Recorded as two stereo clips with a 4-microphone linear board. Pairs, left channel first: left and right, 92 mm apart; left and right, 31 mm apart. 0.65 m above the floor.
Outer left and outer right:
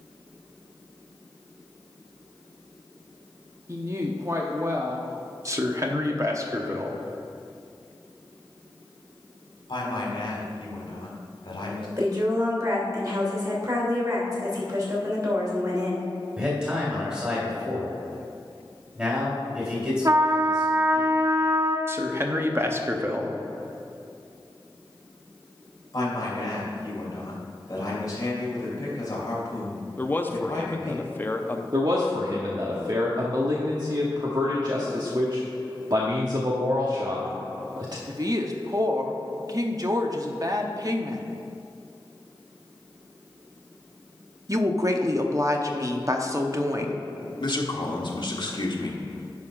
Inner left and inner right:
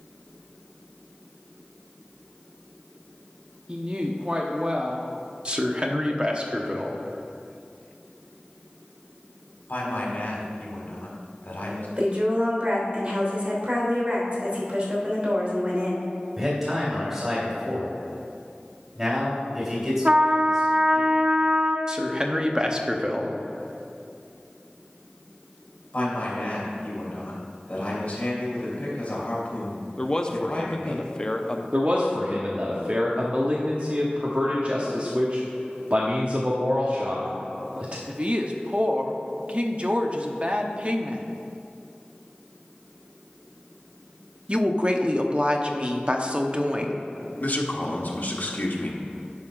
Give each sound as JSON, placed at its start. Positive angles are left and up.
{"t": 3.7, "sound": "a woman speaking", "side_deg": -35, "distance_m": 0.7}
{"t": 5.5, "sound": "a man speaking", "side_deg": -35, "distance_m": 0.9}
{"t": 9.7, "sound": "a man speaking", "side_deg": 65, "distance_m": 2.0}
{"t": 12.0, "sound": "a woman speaking", "side_deg": -40, "distance_m": 3.0}
{"t": 16.4, "sound": "a man speaking", "side_deg": -20, "distance_m": 2.0}
{"t": 20.1, "sound": "a trumpet", "side_deg": -40, "distance_m": 0.7}
{"t": 21.9, "sound": "a man speaking", "side_deg": -30, "distance_m": 0.7}
{"t": 25.9, "sound": "a man speaking", "side_deg": 40, "distance_m": 2.5}
{"t": 30.0, "sound": "a man speaking", "side_deg": 20, "distance_m": 0.5}
{"t": 31.7, "sound": "a man speaking", "side_deg": -50, "distance_m": 1.0}
{"t": 38.1, "sound": "a woman speaking", "side_deg": -40, "distance_m": 0.7}
{"t": 44.5, "sound": "a woman speaking", "side_deg": -35, "distance_m": 0.8}
{"t": 47.4, "sound": "a man speaking", "side_deg": 60, "distance_m": 1.3}